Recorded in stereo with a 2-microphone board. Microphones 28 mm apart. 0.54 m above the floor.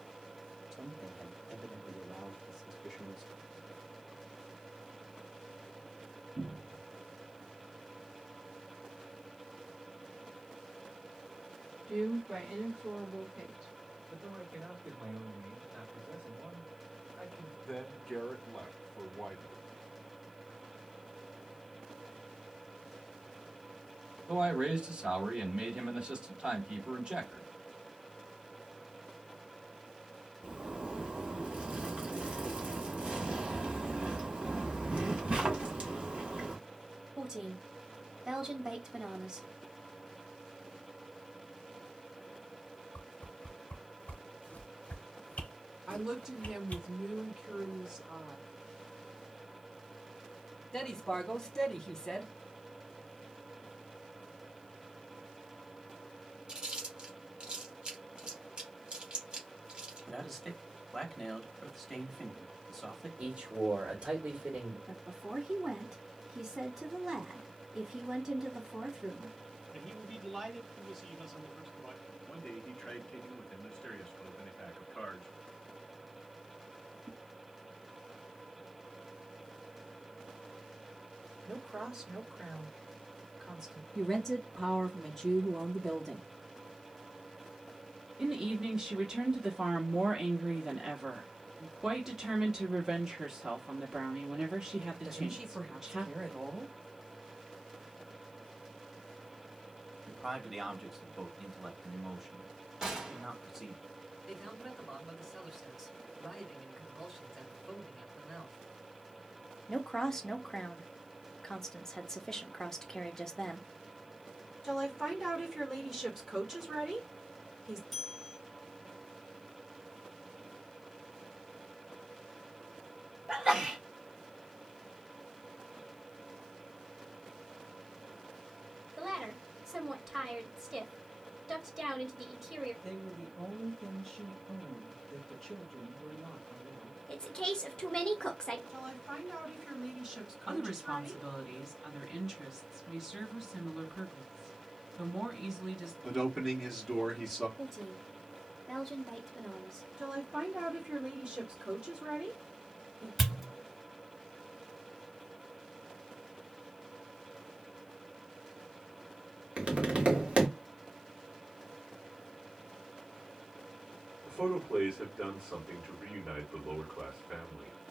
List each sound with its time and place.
0.7 s a man speaking: 10° right (ahead or behind), 2 m
6.4 s a cupboard door: 30° right (ahead or behind), 0.5 m
11.9 s a woman speaking: 35° right (ahead or behind), 2 m
14.1 s a man speaking: 40° right (ahead or behind), 1.3 m
17.6 s a man speaking: 10° left (ahead or behind), 1.3 m
24.3 s a man speaking: 40° right (ahead or behind), 1.5 m
30.4 s a zipper: 45° right (ahead or behind), 1.6 m
37.2 s a woman speaking: 25° right (ahead or behind), 1.0 m
43.0 s a whoosh: 65° left (ahead or behind), 0.7 m
45.9 s a woman speaking: 20° right (ahead or behind), 1.4 m
50.7 s a man speaking: 20° left (ahead or behind), 1.2 m
56.5 s chewing: 30° right (ahead or behind), 1.3 m
60.1 s a man speaking: centre (ahead or behind), 1.0 m
63.2 s a man speaking: 35° right (ahead or behind), 1.4 m
64.9 s a woman speaking: 20° right (ahead or behind), 1.0 m
69.7 s a man speaking: 5° right (ahead or behind), 3 m
72.3 s a man speaking: 25° left (ahead or behind), 1.2 m
77.1 s a whoosh: 30° right (ahead or behind), 2.5 m
81.5 s a woman speaking: 15° right (ahead or behind), 1.6 m
84.0 s a woman speaking: 5° left (ahead or behind), 2 m
88.2 s a woman speaking: 20° right (ahead or behind), 1.0 m
95.0 s a woman speaking: 10° right (ahead or behind), 1.0 m
100.1 s a man speaking: 5° right (ahead or behind), 0.9 m
102.8 s a gunshot: 25° right (ahead or behind), 1.4 m
104.2 s a man speaking: 5° right (ahead or behind), 2.5 m
109.7 s a woman speaking: 20° left (ahead or behind), 0.7 m
114.6 s a woman speaking: 15° right (ahead or behind), 1.6 m
117.9 s a bell: centre (ahead or behind), 2.5 m
123.3 s a sneeze: 25° right (ahead or behind), 3.5 m
129.0 s a woman speaking: 15° right (ahead or behind), 1.1 m
132.8 s a woman speaking: 5° left (ahead or behind), 2.5 m
137.1 s a woman speaking: 30° left (ahead or behind), 0.8 m
138.7 s a woman speaking: 20° right (ahead or behind), 3.5 m
140.5 s a woman speaking: 10° right (ahead or behind), 3.5 m
146.0 s a man speaking: 5° right (ahead or behind), 1.0 m
147.6 s a woman speaking: 5° right (ahead or behind), 0.8 m
150.0 s a woman speaking: 25° right (ahead or behind), 1.8 m
153.2 s a pop: 10° right (ahead or behind), 0.7 m
159.6 s tapping: 50° right (ahead or behind), 1.0 m
164.3 s a man speaking: 20° right (ahead or behind), 1.7 m